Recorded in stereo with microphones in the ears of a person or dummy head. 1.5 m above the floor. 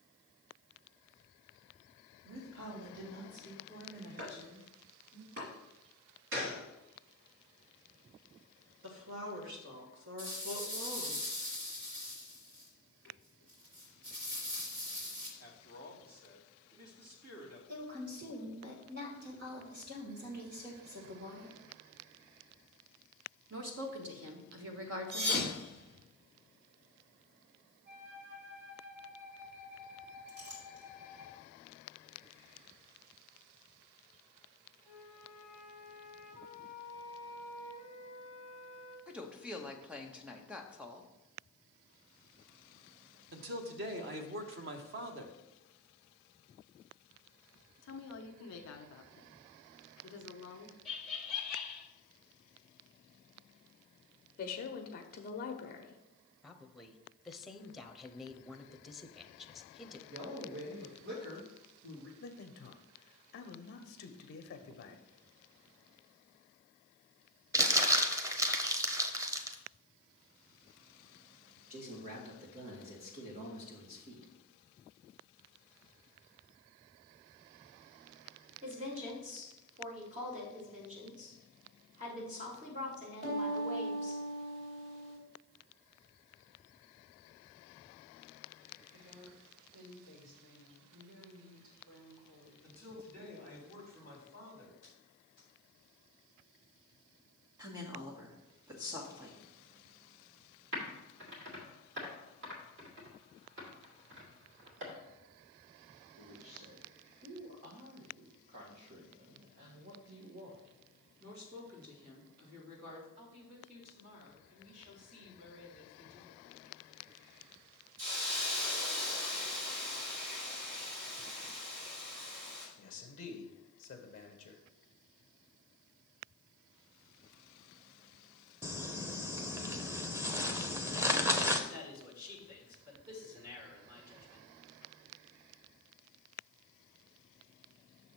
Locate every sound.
2.2 s a woman speaking: 80° right, 1.5 m; by 5.2 s 70° right (ahead or behind), 5.5 m
4.2 s chopping: 55° right (ahead or behind), 3.5 m
6.3 s a gunshot: 70° right (ahead or behind), 2 m
8.8 s a woman speaking: 65° right (ahead or behind), 1.8 m
10.2 s a rattle: 65° right (ahead or behind), 3.5 m
15.4 s a man speaking: 85° right, 2.5 m
17.7 s a woman speaking: 60° right (ahead or behind), 2.0 m
23.5 s a woman speaking: 75° right (ahead or behind), 1.3 m
25.1 s a thud: 70° right (ahead or behind), 2.5 m
27.9 s a flute: 65° right (ahead or behind), 1.4 m
30.3 s a clink: 75° right (ahead or behind), 3 m
34.9 s a flute: 45° right (ahead or behind), 3.5 m
39.1 s a woman speaking: 5° right (ahead or behind), 0.8 m
43.3 s a man speaking: 55° right (ahead or behind), 1.0 m
47.8 s a woman speaking: 70° left (ahead or behind), 1.1 m
50.9 s laughter: centre (ahead or behind), 0.6 m
54.4 s a woman speaking: 45° left (ahead or behind), 1.0 m
56.4 s a woman speaking: centre (ahead or behind), 0.6 m
60.1 s a man speaking: 60° right (ahead or behind), 3 m
62.2 s a man speaking: 50° left (ahead or behind), 1.0 m
67.5 s crumpling: 15° right (ahead or behind), 0.7 m
71.7 s a man speaking: 50° right (ahead or behind), 2 m
78.6 s a woman speaking: 40° right (ahead or behind), 3 m
83.2 s a piano: 40° right (ahead or behind), 3 m
88.9 s a woman speaking: 85° right, 2.5 m
92.6 s a man speaking: 80° right, 4 m
94.8 s a squeak: 30° right (ahead or behind), 3.5 m
97.6 s a woman speaking: 20° right (ahead or behind), 1.4 m
100.7 s typing on a keyboard: 65° right (ahead or behind), 2.5 m
106.2 s a man speaking: 50° right (ahead or behind), 1.3 m
111.2 s a woman speaking: 60° right (ahead or behind), 3 m
113.2 s a woman speaking: 45° right (ahead or behind), 3 m
118.0 s a hiss: 75° right (ahead or behind), 3 m
122.8 s a man speaking: 40° left (ahead or behind), 1.2 m
128.6 s crumpling: 10° right (ahead or behind), 0.6 m
131.7 s a man speaking: 20° right (ahead or behind), 1.8 m